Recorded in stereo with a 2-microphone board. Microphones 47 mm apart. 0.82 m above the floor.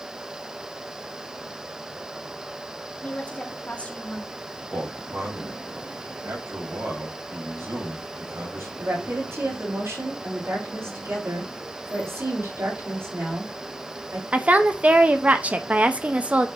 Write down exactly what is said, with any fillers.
He went to get the classroom. Well, after a while, he resumed the conversation. The rapidity of the motion and the darkness together, for it seemed darkness now. I, I found the Fairy of Ratchik by asking a soul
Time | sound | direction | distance
3.0 | a woman speaking | 30° left (ahead or behind) | 1.8 m
4.7 | a man speaking | 60° right (ahead or behind) | 4 m
8.8 | a woman speaking | 65° right (ahead or behind) | 5 m
14.3 | a woman speaking | 30° right (ahead or behind) | 0.9 m